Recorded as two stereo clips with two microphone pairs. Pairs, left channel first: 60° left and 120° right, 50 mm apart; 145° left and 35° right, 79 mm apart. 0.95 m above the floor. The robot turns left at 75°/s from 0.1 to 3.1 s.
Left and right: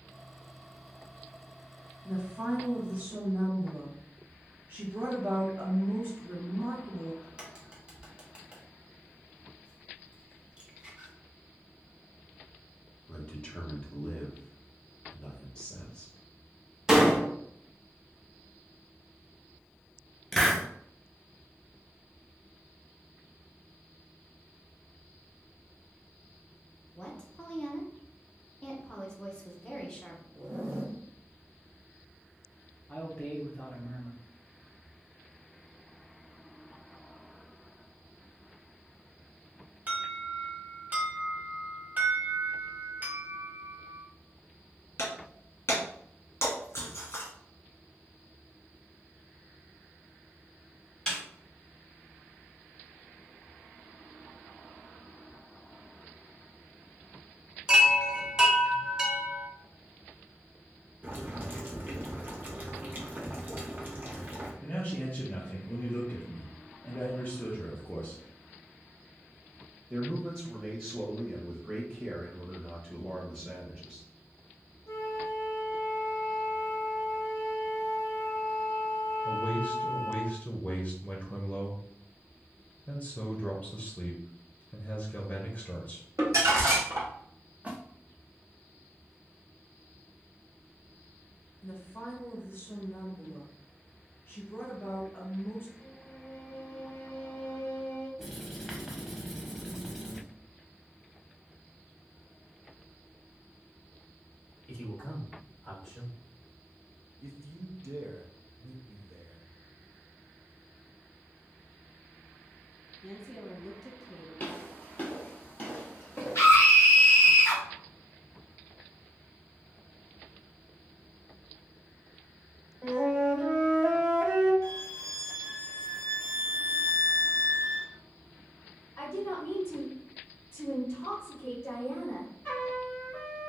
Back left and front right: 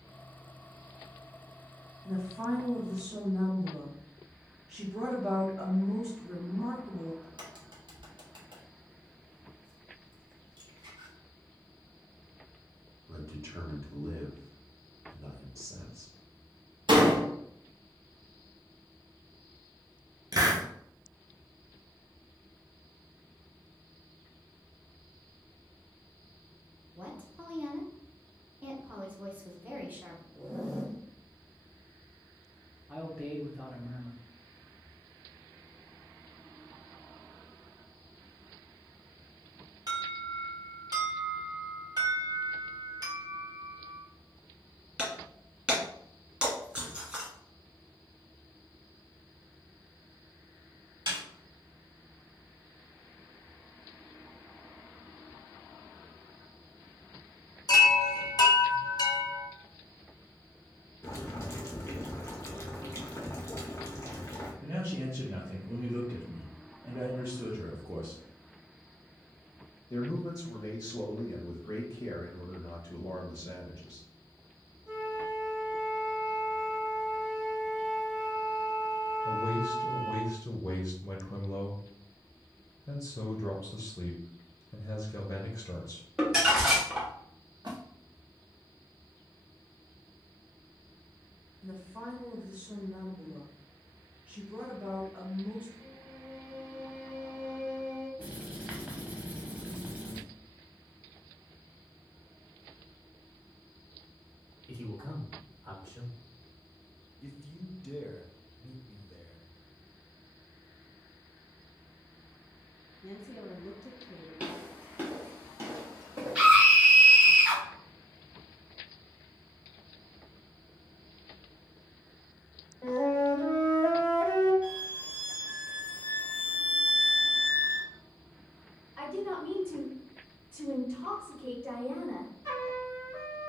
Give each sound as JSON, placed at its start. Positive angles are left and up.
{"t": 2.0, "sound": "a woman speaking", "azimuth_deg": -40, "distance_m": 0.9}
{"t": 7.2, "sound": "a crack", "azimuth_deg": -50, "distance_m": 0.8}
{"t": 13.1, "sound": "a man speaking", "azimuth_deg": -5, "distance_m": 1.0}
{"t": 16.9, "sound": "a door slam", "azimuth_deg": -40, "distance_m": 0.7}
{"t": 20.3, "sound": "a hiss", "azimuth_deg": -30, "distance_m": 0.6}
{"t": 26.9, "sound": "a woman speaking", "azimuth_deg": 10, "distance_m": 0.8}
{"t": 30.4, "sound": "a zipper", "azimuth_deg": -120, "distance_m": 1.1}
{"t": 32.9, "sound": "a man speaking", "azimuth_deg": 25, "distance_m": 0.7}
{"t": 39.9, "sound": "an alarm", "azimuth_deg": -65, "distance_m": 1.3}
{"t": 45.0, "sound": "breaking glass", "azimuth_deg": 40, "distance_m": 1.6}
{"t": 51.1, "sound": "a snare drum", "azimuth_deg": -15, "distance_m": 1.4}
{"t": 57.7, "sound": "a chime", "azimuth_deg": 170, "distance_m": 0.7}
{"t": 61.0, "sound": "boiling", "azimuth_deg": -165, "distance_m": 0.9}
{"t": 64.6, "sound": "a man speaking", "azimuth_deg": 10, "distance_m": 0.7}
{"t": 69.9, "sound": "a man speaking", "azimuth_deg": 160, "distance_m": 0.8}
{"t": 74.9, "sound": "a flute", "azimuth_deg": 45, "distance_m": 0.7}
{"t": 79.2, "sound": "a man speaking", "azimuth_deg": 115, "distance_m": 0.6}
{"t": 86.2, "sound": "crumpling", "azimuth_deg": -120, "distance_m": 1.1}
{"t": 87.6, "sound": "a splash", "azimuth_deg": -55, "distance_m": 0.7}
{"t": 91.6, "sound": "a woman speaking", "azimuth_deg": 30, "distance_m": 1.1}
{"t": 95.8, "sound": "a violin", "azimuth_deg": 40, "distance_m": 2.0}
{"t": 98.2, "sound": "writing", "azimuth_deg": -40, "distance_m": 0.8}
{"t": 104.7, "sound": "a man speaking", "azimuth_deg": -15, "distance_m": 1.8}
{"t": 107.2, "sound": "a man speaking", "azimuth_deg": -135, "distance_m": 0.6}
{"t": 113.0, "sound": "a woman speaking", "azimuth_deg": 140, "distance_m": 0.9}
{"t": 114.4, "sound": "footsteps", "azimuth_deg": 30, "distance_m": 1.1}
{"t": 116.3, "sound": "a scream", "azimuth_deg": 35, "distance_m": 1.3}
{"t": 122.8, "sound": "a flute", "azimuth_deg": 180, "distance_m": 0.9}
{"t": 124.6, "sound": "a violin", "azimuth_deg": -110, "distance_m": 0.7}
{"t": 129.0, "sound": "a woman speaking", "azimuth_deg": 20, "distance_m": 1.7}
{"t": 132.4, "sound": "a trumpet", "azimuth_deg": 5, "distance_m": 1.5}